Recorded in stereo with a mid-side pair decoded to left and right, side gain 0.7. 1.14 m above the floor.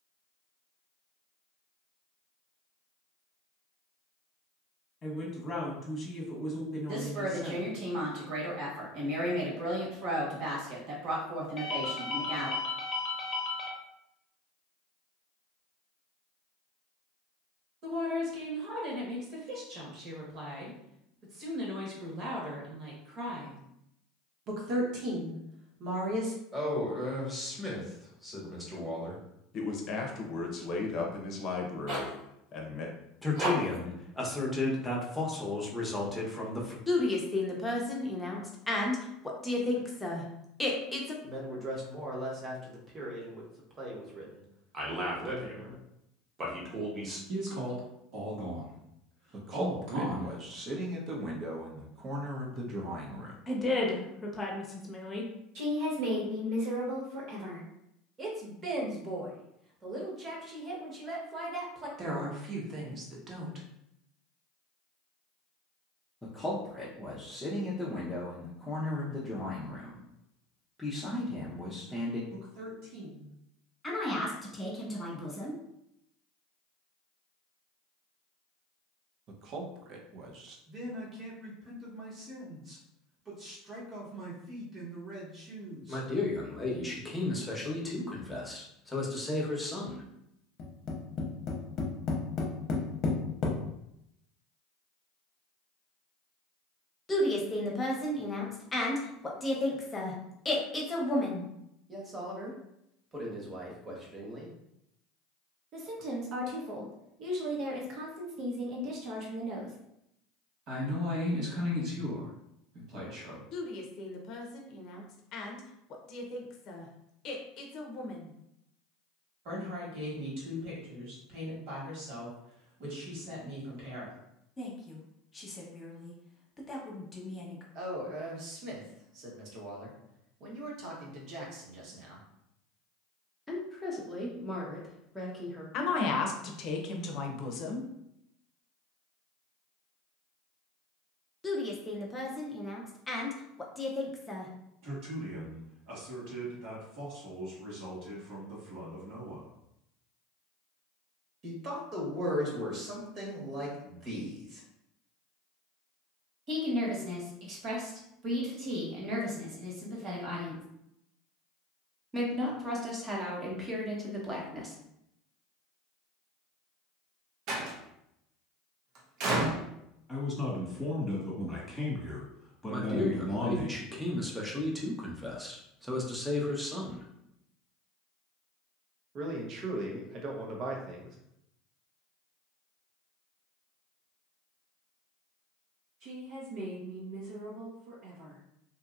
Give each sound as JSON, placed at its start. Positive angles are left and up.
{"t": 5.0, "sound": "a woman speaking", "azimuth_deg": 25, "distance_m": 1.0}
{"t": 6.9, "sound": "a woman speaking", "azimuth_deg": -65, "distance_m": 1.5}
{"t": 11.6, "sound": "a ringtone", "azimuth_deg": 30, "distance_m": 0.8}
{"t": 17.8, "sound": "a woman speaking", "azimuth_deg": -50, "distance_m": 1.2}
{"t": 24.5, "sound": "a woman speaking", "azimuth_deg": -55, "distance_m": 1.1}
{"t": 26.5, "sound": "a man speaking", "azimuth_deg": -10, "distance_m": 1.3}
{"t": 29.5, "sound": "a man speaking", "azimuth_deg": 45, "distance_m": 0.8}
{"t": 31.9, "sound": "a zipper", "azimuth_deg": -70, "distance_m": 1.7}
{"t": 33.2, "sound": "a man speaking", "azimuth_deg": 5, "distance_m": 1.0}
{"t": 36.9, "sound": "a woman speaking", "azimuth_deg": 5, "distance_m": 0.8}
{"t": 41.2, "sound": "a man speaking", "azimuth_deg": -30, "distance_m": 1.1}
{"t": 44.7, "sound": "a man speaking", "azimuth_deg": -35, "distance_m": 1.0}
{"t": 47.3, "sound": "a man speaking", "azimuth_deg": -65, "distance_m": 1.7}
{"t": 49.3, "sound": "a man speaking", "azimuth_deg": -40, "distance_m": 0.8}
{"t": 53.5, "sound": "a woman speaking", "azimuth_deg": 15, "distance_m": 0.9}
{"t": 55.5, "sound": "a woman speaking", "azimuth_deg": -70, "distance_m": 1.4}
{"t": 58.2, "sound": "a woman speaking", "azimuth_deg": -30, "distance_m": 1.1}
{"t": 62.0, "sound": "a woman speaking", "azimuth_deg": -40, "distance_m": 1.0}
{"t": 66.2, "sound": "a man speaking", "azimuth_deg": 5, "distance_m": 0.7}
{"t": 72.3, "sound": "a woman speaking", "azimuth_deg": -65, "distance_m": 1.7}
{"t": 73.8, "sound": "a woman speaking", "azimuth_deg": 10, "distance_m": 1.4}
{"t": 79.3, "sound": "a man speaking", "azimuth_deg": -50, "distance_m": 0.6}
{"t": 80.7, "sound": "a man speaking", "azimuth_deg": -25, "distance_m": 1.0}
{"t": 85.9, "sound": "a man speaking", "azimuth_deg": 5, "distance_m": 1.0}
{"t": 90.6, "sound": "tapping", "azimuth_deg": 45, "distance_m": 0.8}
{"t": 97.1, "sound": "a woman speaking", "azimuth_deg": 20, "distance_m": 1.0}
{"t": 101.9, "sound": "a man speaking", "azimuth_deg": -20, "distance_m": 1.2}
{"t": 105.7, "sound": "a woman speaking", "azimuth_deg": -50, "distance_m": 0.9}
{"t": 110.7, "sound": "a man speaking", "azimuth_deg": -55, "distance_m": 1.5}
{"t": 113.5, "sound": "a woman speaking", "azimuth_deg": 50, "distance_m": 0.7}
{"t": 119.5, "sound": "a woman speaking", "azimuth_deg": -70, "distance_m": 1.7}
{"t": 124.6, "sound": "a woman speaking", "azimuth_deg": 15, "distance_m": 1.1}
{"t": 127.8, "sound": "a man speaking", "azimuth_deg": -60, "distance_m": 1.1}
{"t": 133.5, "sound": "a woman speaking", "azimuth_deg": 0, "distance_m": 0.8}
{"t": 135.7, "sound": "a woman speaking", "azimuth_deg": 50, "distance_m": 0.7}
{"t": 141.4, "sound": "a woman speaking", "azimuth_deg": 15, "distance_m": 0.6}
{"t": 144.8, "sound": "a man speaking", "azimuth_deg": -65, "distance_m": 1.6}
{"t": 151.4, "sound": "a man speaking", "azimuth_deg": -50, "distance_m": 1.3}
{"t": 156.5, "sound": "a woman speaking", "azimuth_deg": -50, "distance_m": 1.4}
{"t": 162.1, "sound": "a woman speaking", "azimuth_deg": -20, "distance_m": 1.0}
{"t": 167.5, "sound": "a door slam", "azimuth_deg": -60, "distance_m": 0.7}
{"t": 170.1, "sound": "a man speaking", "azimuth_deg": 5, "distance_m": 1.5}
{"t": 172.7, "sound": "a man speaking", "azimuth_deg": -10, "distance_m": 0.8}
{"t": 179.2, "sound": "a man speaking", "azimuth_deg": -50, "distance_m": 0.8}
{"t": 186.0, "sound": "a woman speaking", "azimuth_deg": -70, "distance_m": 0.9}